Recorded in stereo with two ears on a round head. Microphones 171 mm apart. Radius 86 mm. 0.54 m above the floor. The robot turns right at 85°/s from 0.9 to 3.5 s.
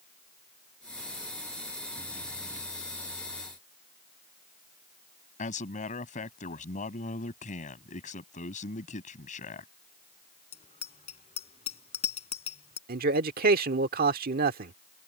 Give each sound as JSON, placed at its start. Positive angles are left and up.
{"t": 5.4, "sound": "a man speaking", "side_deg": 40}
{"t": 10.5, "sound": "a bicycle bell", "side_deg": 35}
{"t": 12.9, "sound": "a man speaking", "side_deg": -50}